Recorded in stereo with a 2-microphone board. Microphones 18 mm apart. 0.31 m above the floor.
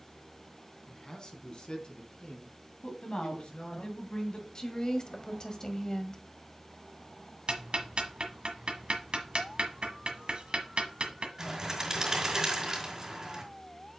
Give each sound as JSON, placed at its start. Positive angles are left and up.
{"t": 0.9, "sound": "a man speaking", "side_deg": 30, "distance_m": 2.0}
{"t": 2.8, "sound": "a woman speaking", "side_deg": 55, "distance_m": 2.0}
{"t": 4.5, "sound": "a woman speaking", "side_deg": 40, "distance_m": 1.5}
{"t": 7.5, "sound": "ticking", "side_deg": -60, "distance_m": 1.5}
{"t": 11.4, "sound": "a bird", "side_deg": -30, "distance_m": 4.5}